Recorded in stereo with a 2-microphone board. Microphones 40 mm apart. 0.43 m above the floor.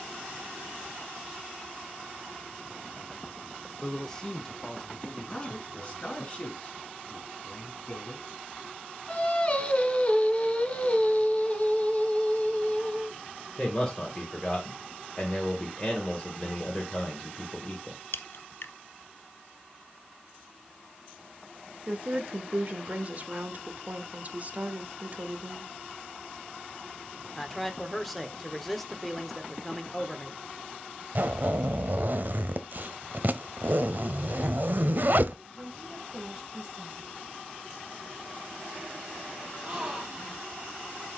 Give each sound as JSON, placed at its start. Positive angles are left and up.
{"t": 3.8, "sound": "a man speaking", "side_deg": 10, "distance_m": 0.8}
{"t": 5.3, "sound": "a man speaking", "side_deg": 30, "distance_m": 5.5}
{"t": 9.1, "sound": "singing", "side_deg": 30, "distance_m": 1.6}
{"t": 13.6, "sound": "a man speaking", "side_deg": 15, "distance_m": 2.0}
{"t": 18.1, "sound": "a crack", "side_deg": 70, "distance_m": 0.6}
{"t": 21.9, "sound": "a woman speaking", "side_deg": -40, "distance_m": 1.1}
{"t": 27.4, "sound": "a man speaking", "side_deg": 5, "distance_m": 1.0}
{"t": 31.1, "sound": "a zipper", "side_deg": -50, "distance_m": 0.7}
{"t": 35.5, "sound": "a woman speaking", "side_deg": -10, "distance_m": 2.0}
{"t": 39.6, "sound": "a gasp", "side_deg": -25, "distance_m": 3.0}